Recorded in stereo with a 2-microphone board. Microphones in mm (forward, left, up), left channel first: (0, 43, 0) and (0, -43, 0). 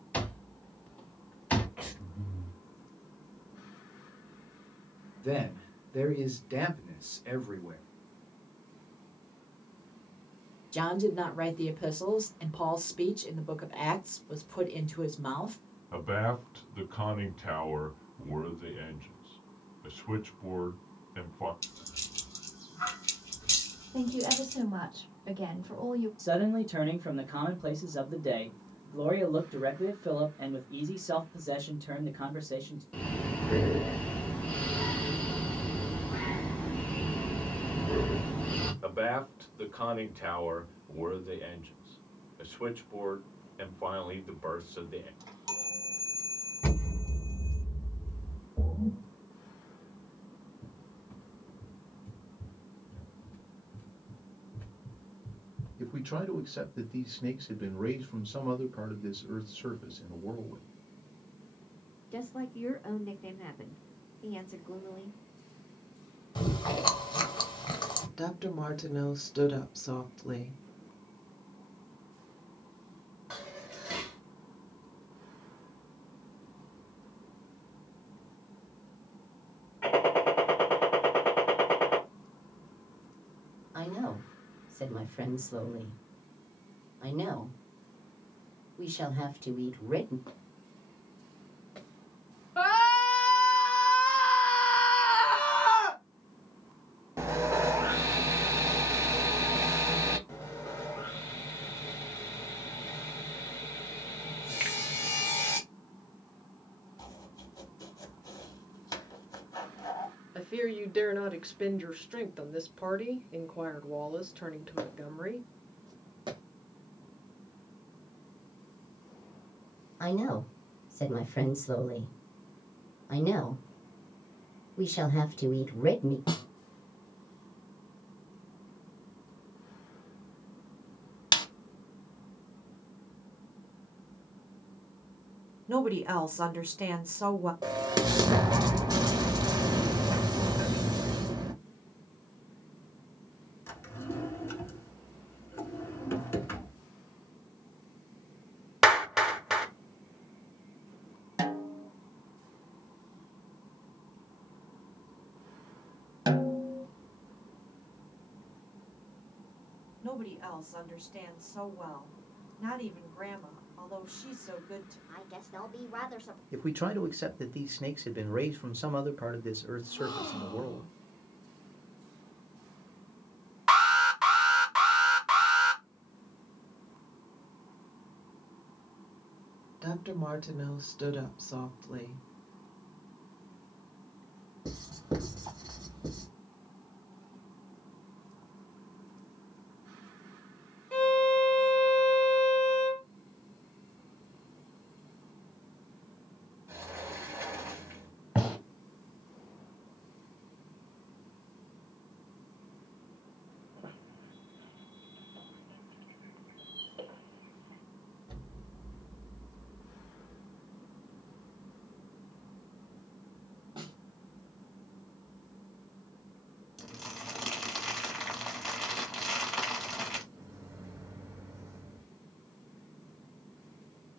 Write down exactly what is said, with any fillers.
Then, there is dampness everywhere. John did not write the epistles, and Paul's speech in the book of Acts was put into his mouth. Abaft the conning tower were the engines, a switchboard, and fuck. Thank you ever so much, again, for all you... Suddenly turning from the commonplaces of the day, Gloria looked directly at Philip and with easy self-possession turned the conversation to... Abaft the conning tower were the engines, a switchboard, and finally the bursts of the engine. If we try to accept that these snakes had been raised from some other part of this Earth's surface in a whirlwind. Just like your own nickname happened, he answered gloomily. Doctor Martineau stood up softly. I know, said my friend slowly. I know. We shall have to eat written. I fear you dare not expend your strength on this party, inquired Wallace, turning to Montgomery. I know, said my friend slowly. I know. We shall have to eat red meat. Nobody else understands so well. Nobody else understands so well. Not even Grandma, although she's so good to... I guess they'll be rather surprised. If we try to accept that these snakes had been raised from some other part of this Earth's surface in the world. Doctor Martineau stood up softly.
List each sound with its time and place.
0.1 s an alarm clock: 15° left (ahead or behind), 1.2 m
1.8 s breathing: 15° right (ahead or behind), 1.5 m
5.2 s a man speaking: 20° right (ahead or behind), 1.6 m
10.7 s a woman speaking: 10° left (ahead or behind), 1.1 m
15.9 s a man speaking: 10° right (ahead or behind), 2.5 m
21.6 s a rattle: 35° left (ahead or behind), 1.5 m
23.9 s a woman speaking: 50° right (ahead or behind), 1.3 m
26.2 s a man speaking: 40° right (ahead or behind), 1.1 m
32.9 s breathing: 15° left (ahead or behind), 1.2 m
38.8 s a man speaking: 25° right (ahead or behind), 1.7 m
45.2 s a chime: 50° right (ahead or behind), 0.8 m
46.6 s an explosion: 20° left (ahead or behind), 1.3 m
48.6 s a splash: 10° right (ahead or behind), 1.4 m
50.6 s a cupboard door: 20° left (ahead or behind), 0.8 m
55.8 s a man speaking: 15° right (ahead or behind), 1.2 m
62.1 s a woman speaking: 20° left (ahead or behind), 1.0 m
66.3 s chewing: 60° left (ahead or behind), 0.8 m
68.2 s a woman speaking: centre (ahead or behind), 0.9 m
73.3 s dishes clattering: 10° right (ahead or behind), 1.8 m
79.8 s a gunshot: 20° left (ahead or behind), 1.5 m
83.7 s a woman speaking: 25° right (ahead or behind), 1.6 m
90.3 s footsteps: 55° left (ahead or behind), 1.3 m; by 91.9 s 5° left (ahead or behind), 1.6 m
92.6 s a shout: 15° left (ahead or behind), 0.9 m
97.2 s sawing: 30° right (ahead or behind), 0.6 m
100.3 s sawing: 30° left (ahead or behind), 1.0 m
104.6 s a finger snap: 15° right (ahead or behind), 1.5 m
107.0 s chopping: 45° left (ahead or behind), 0.9 m
110.3 s a woman speaking: 10° right (ahead or behind), 0.8 m
114.8 s footsteps: 25° left (ahead or behind), 0.8 m; by 116.4 s 65° right (ahead or behind), 1.1 m
120.0 s a woman speaking: 30° left (ahead or behind), 1.3 m
126.3 s a snare drum: 60° left (ahead or behind), 0.6 m
131.3 s a snare drum: 55° left (ahead or behind), 0.5 m
135.7 s a woman speaking: 25° right (ahead or behind), 0.9 m
137.6 s an explosion: 50° right (ahead or behind), 0.7 m
143.7 s a drawer: 25° left (ahead or behind), 1.0 m
148.8 s a clap: 5° right (ahead or behind), 1.2 m
151.4 s a snare drum: 40° right (ahead or behind), 1.4 m
156.3 s a snare drum: 50° right (ahead or behind), 0.7 m
160.0 s a woman speaking: 15° right (ahead or behind), 1.8 m
165.1 s a woman speaking: 5° left (ahead or behind), 0.9 m
166.5 s a man speaking: 25° right (ahead or behind), 0.9 m
169.8 s a gasp: 45° left (ahead or behind), 0.7 m
173.7 s an alarm: 5° right (ahead or behind), 1.0 m
179.8 s a woman speaking: 20° right (ahead or behind), 1.5 m
184.7 s writing: 55° right (ahead or behind), 1.7 m
190.9 s a violin: 15° left (ahead or behind), 0.7 m
196.7 s a sliding door: 30° right (ahead or behind), 0.9 m
198.3 s a gunshot: 15° right (ahead or behind), 2 m
203.8 s a squeak: 60° right (ahead or behind), 0.6 m
208.3 s an explosion: 65° right (ahead or behind), 1.2 m
213.8 s a snare drum: 65° right (ahead or behind), 1.3 m
216.8 s crumpling: centre (ahead or behind), 1.7 m
220.3 s a microwave: 30° right (ahead or behind), 0.7 m